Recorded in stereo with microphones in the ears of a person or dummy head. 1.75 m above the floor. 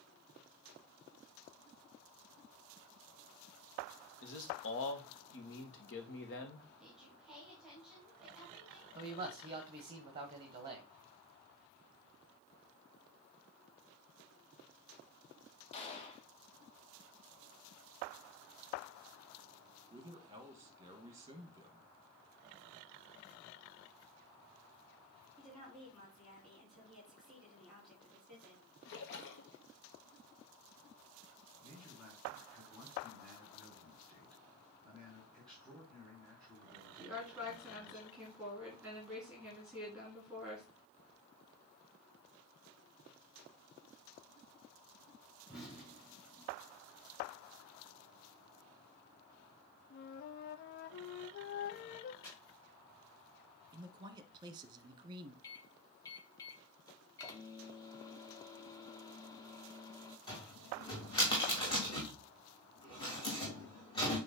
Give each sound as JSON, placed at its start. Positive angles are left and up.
{"t": 4.2, "sound": "a man speaking", "side_deg": 75, "distance_m": 1.6}
{"t": 6.8, "sound": "a woman speaking", "side_deg": -5, "distance_m": 2.0}
{"t": 8.9, "sound": "a man speaking", "side_deg": -20, "distance_m": 1.0}
{"t": 15.7, "sound": "a gunshot", "side_deg": 40, "distance_m": 1.4}
{"t": 19.9, "sound": "a man speaking", "side_deg": -20, "distance_m": 1.4}
{"t": 25.4, "sound": "a woman speaking", "side_deg": 0, "distance_m": 4.0}
{"t": 28.9, "sound": "a splash", "side_deg": 75, "distance_m": 1.1}
{"t": 31.6, "sound": "a man speaking", "side_deg": 0, "distance_m": 5.0}
{"t": 37.0, "sound": "a woman speaking", "side_deg": -5, "distance_m": 3.5}
{"t": 45.5, "sound": "an explosion", "side_deg": -5, "distance_m": 5.0}
{"t": 49.9, "sound": "a flute", "side_deg": 60, "distance_m": 0.5}
{"t": 52.2, "sound": "breathing", "side_deg": 20, "distance_m": 3.5}
{"t": 53.7, "sound": "a man speaking", "side_deg": -25, "distance_m": 1.2}
{"t": 55.4, "sound": "a microwave", "side_deg": 20, "distance_m": 1.0}
{"t": 60.3, "sound": "a cupboard door", "side_deg": 25, "distance_m": 2.5}